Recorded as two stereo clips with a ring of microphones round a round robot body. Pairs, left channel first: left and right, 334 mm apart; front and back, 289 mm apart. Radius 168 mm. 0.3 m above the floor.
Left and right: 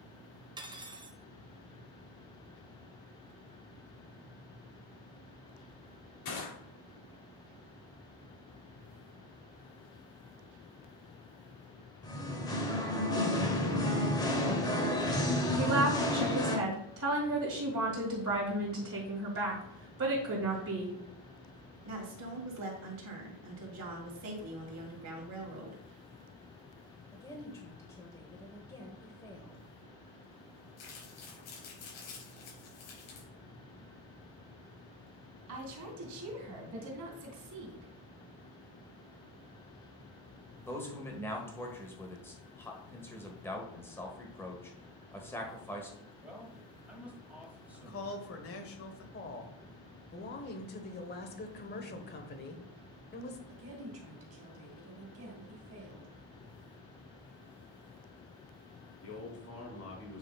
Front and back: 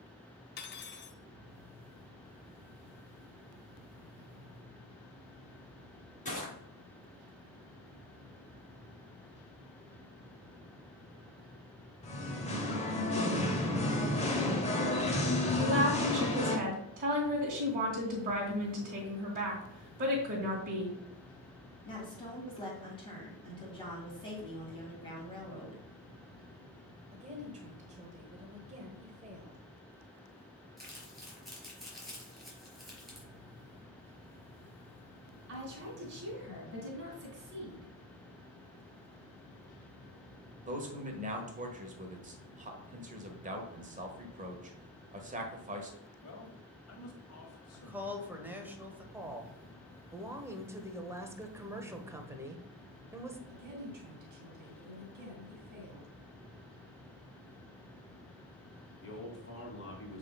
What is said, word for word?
She wanted to bribe him into taking her back, but it could not be. Not a stone was left unturned until John was safely on the Underground Railroad. Again he tried to kill David, and again he failed. I tried to cheer her, but did not succeed. Those whom it now tortures with its hot pincers of doubt and self-reproach, of sacrifice, called for National Football, belonging to the Alaska Commercial Company, and was again trying to kill David, and again he failed. The old farm lobby was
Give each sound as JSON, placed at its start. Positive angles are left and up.
{"t": 0.6, "sound": "cutlery clinking", "azimuth_deg": -20, "distance_m": 0.8}
{"t": 6.2, "sound": "crushing", "azimuth_deg": 65, "distance_m": 4.5}
{"t": 12.0, "sound": "singing", "azimuth_deg": 30, "distance_m": 1.4}
{"t": 15.6, "sound": "a woman speaking", "azimuth_deg": -125, "distance_m": 1.9}
{"t": 21.9, "sound": "a woman speaking", "azimuth_deg": -70, "distance_m": 2.0}
{"t": 27.1, "sound": "a woman speaking", "azimuth_deg": 160, "distance_m": 1.2}
{"t": 30.8, "sound": "crumpling", "azimuth_deg": 90, "distance_m": 4.5}
{"t": 35.5, "sound": "a woman speaking", "azimuth_deg": -125, "distance_m": 2.5}
{"t": 40.7, "sound": "a man speaking", "azimuth_deg": 165, "distance_m": 1.4}
{"t": 46.2, "sound": "a man speaking", "azimuth_deg": -5, "distance_m": 1.9}
{"t": 47.7, "sound": "a man speaking", "azimuth_deg": 100, "distance_m": 1.5}
{"t": 49.1, "sound": "a woman speaking", "azimuth_deg": 110, "distance_m": 1.0}
{"t": 53.5, "sound": "a woman speaking", "azimuth_deg": -130, "distance_m": 2.5}
{"t": 59.0, "sound": "a man speaking", "azimuth_deg": 45, "distance_m": 2.5}